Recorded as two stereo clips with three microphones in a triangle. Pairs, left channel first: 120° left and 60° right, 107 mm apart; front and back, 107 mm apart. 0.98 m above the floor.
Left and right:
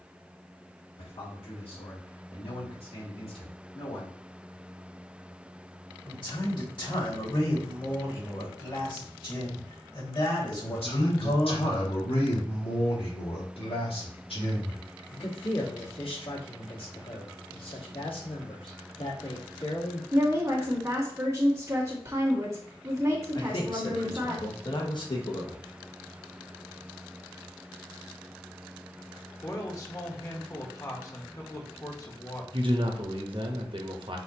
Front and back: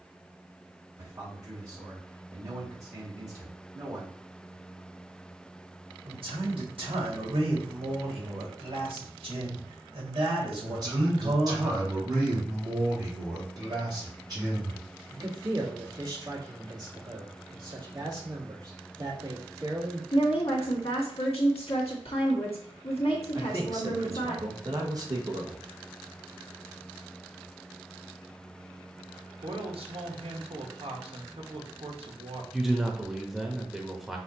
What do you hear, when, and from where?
1.0 s a man speaking: 125° left, 2.5 m
6.0 s a man speaking: 155° left, 2 m
10.6 s a man speaking: 130° left, 2.5 m
15.1 s a man speaking: 135° left, 2 m
20.1 s a woman speaking: 5° right, 1.9 m
23.4 s a man speaking: 135° left, 1.2 m
29.4 s a man speaking: 175° left, 1.2 m
32.5 s a man speaking: 90° right, 1.0 m